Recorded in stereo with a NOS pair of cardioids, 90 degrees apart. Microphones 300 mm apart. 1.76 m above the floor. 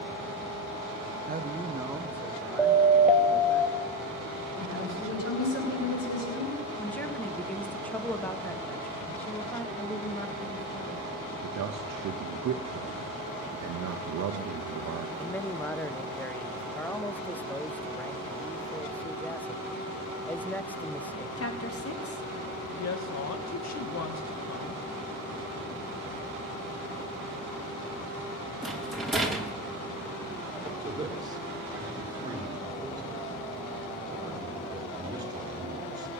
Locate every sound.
1.3 s a man speaking: 30° right, 0.7 m; by 3.6 s 5° left, 3.5 m
2.6 s a siren: straight ahead, 2 m
4.5 s a woman speaking: 50° left, 9 m
6.8 s a woman speaking: 5° left, 2 m
9.8 s a woman speaking: 15° left, 2.5 m
11.4 s a man speaking: 60° right, 1.0 m
15.2 s a man speaking: 5° left, 0.5 m
21.4 s a woman speaking: 50° left, 2.5 m
22.7 s a woman speaking: 55° left, 2 m
28.6 s a rattle: straight ahead, 3 m
30.6 s a man speaking: 10° right, 3.5 m